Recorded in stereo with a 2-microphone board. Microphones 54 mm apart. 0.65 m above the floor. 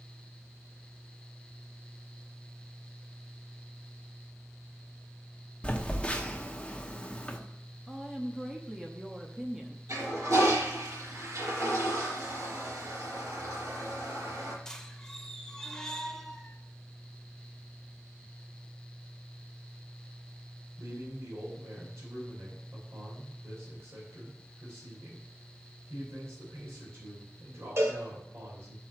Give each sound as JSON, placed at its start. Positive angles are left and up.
{"t": 5.6, "sound": "a phone buzzing", "side_deg": 20, "distance_m": 0.9}
{"t": 7.9, "sound": "a woman speaking", "side_deg": -10, "distance_m": 0.7}
{"t": 9.9, "sound": "a toilet flushing", "side_deg": -75, "distance_m": 4.0}
{"t": 14.7, "sound": "a squeak", "side_deg": 10, "distance_m": 0.7}
{"t": 20.8, "sound": "a man speaking", "side_deg": -65, "distance_m": 3.0}
{"t": 27.8, "sound": "a cowbell", "side_deg": -55, "distance_m": 2.0}